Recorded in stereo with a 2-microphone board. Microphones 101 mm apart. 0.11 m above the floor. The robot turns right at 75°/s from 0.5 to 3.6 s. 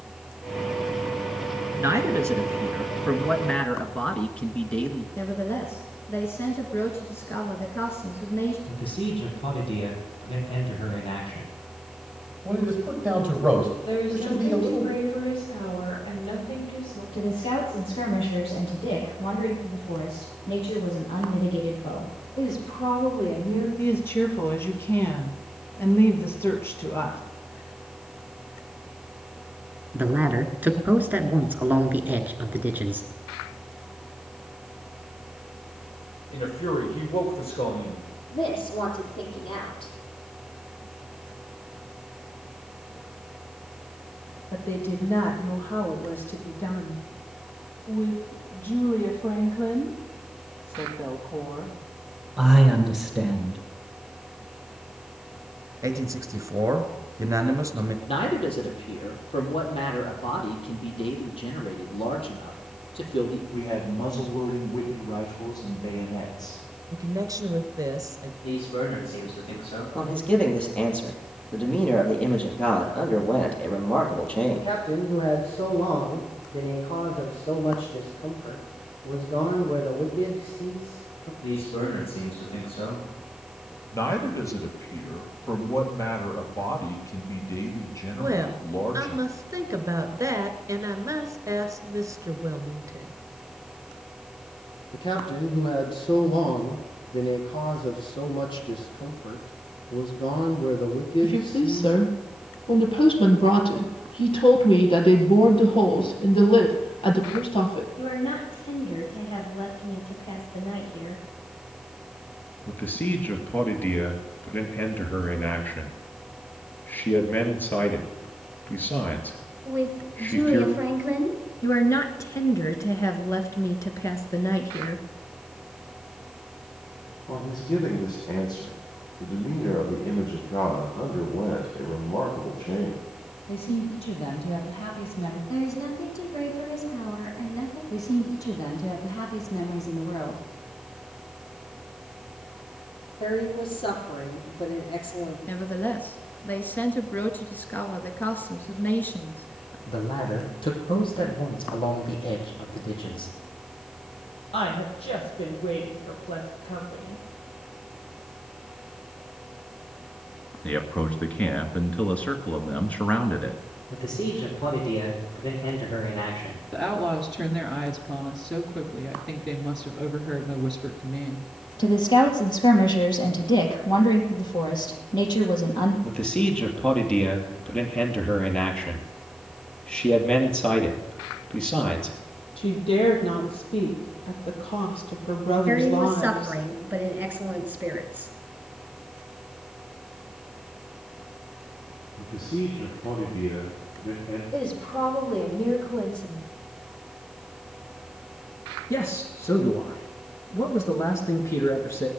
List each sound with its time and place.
1.8 s a man speaking: 25° right (ahead or behind), 1.4 m; by 5.1 s 10° left (ahead or behind), 1.4 m
5.2 s a woman speaking: 25° left (ahead or behind), 1.6 m
8.7 s a man speaking: 70° left (ahead or behind), 5 m
12.4 s a man speaking: 15° right (ahead or behind), 4 m
13.8 s a woman speaking: 55° left (ahead or behind), 9 m
17.1 s a woman speaking: 65° left (ahead or behind), 7.5 m
22.4 s a woman speaking: 40° left (ahead or behind), 5.5 m
23.8 s a woman speaking: 25° left (ahead or behind), 2.5 m
29.9 s a man speaking: 20° right (ahead or behind), 1.4 m
36.3 s a man speaking: 80° left, 6 m
38.3 s a woman speaking: 65° left (ahead or behind), 4.5 m
44.5 s a woman speaking: 20° left (ahead or behind), 3.5 m
47.9 s a woman speaking: 20° left (ahead or behind), 4.5 m
52.4 s a man speaking: 5° right (ahead or behind), 2 m
55.8 s a man speaking: 30° right (ahead or behind), 1.4 m
58.0 s a man speaking: 65° left (ahead or behind), 3.5 m
63.5 s a man speaking: 40° left (ahead or behind), 6 m
66.9 s a woman speaking: 35° right (ahead or behind), 1.2 m
68.4 s a man speaking: 70° left (ahead or behind), 9.5 m
70.0 s a man speaking: 10° left (ahead or behind), 3 m
74.5 s a man speaking: 70° left (ahead or behind), 7.5 m
81.4 s a man speaking: 75° left (ahead or behind), 7 m
83.9 s a man speaking: 30° left (ahead or behind), 2.5 m
88.2 s a woman speaking: 30° right (ahead or behind), 1.3 m
94.9 s a man speaking: 55° left (ahead or behind), 2.5 m
101.2 s a woman speaking: 60° left (ahead or behind), 3 m
108.0 s a woman speaking: 60° left (ahead or behind), 7.5 m
112.7 s a man speaking: 20° left (ahead or behind), 2 m
119.7 s a woman speaking: 20° right (ahead or behind), 2.5 m
121.6 s a woman speaking: 30° left (ahead or behind), 1.4 m
127.3 s a man speaking: 40° left (ahead or behind), 3.5 m
133.5 s a woman speaking: 70° left (ahead or behind), 5.5 m
135.5 s a woman speaking: 30° left (ahead or behind), 5.5 m
137.9 s a woman speaking: 35° left (ahead or behind), 4.5 m
143.2 s a woman speaking: 60° left (ahead or behind), 3.5 m
145.5 s a woman speaking: 20° left (ahead or behind), 1.4 m
149.9 s a man speaking: 55° left (ahead or behind), 4 m
154.5 s a woman speaking: 75° left (ahead or behind), 4.5 m
160.6 s a man speaking: 15° left (ahead or behind), 1.4 m
163.9 s a man speaking: 45° left (ahead or behind), 6.5 m
166.7 s a woman speaking: centre (ahead or behind), 1.5 m
171.8 s a woman speaking: 50° left (ahead or behind), 2.5 m
176.0 s a man speaking: 10° left (ahead or behind), 2.5 m
182.6 s a woman speaking: 70° left (ahead or behind), 4.5 m
185.7 s a woman speaking: 15° right (ahead or behind), 1.7 m
192.2 s a man speaking: 40° left (ahead or behind), 4 m
194.5 s a woman speaking: 10° left (ahead or behind), 4 m
198.9 s a man speaking: 30° left (ahead or behind), 1.6 m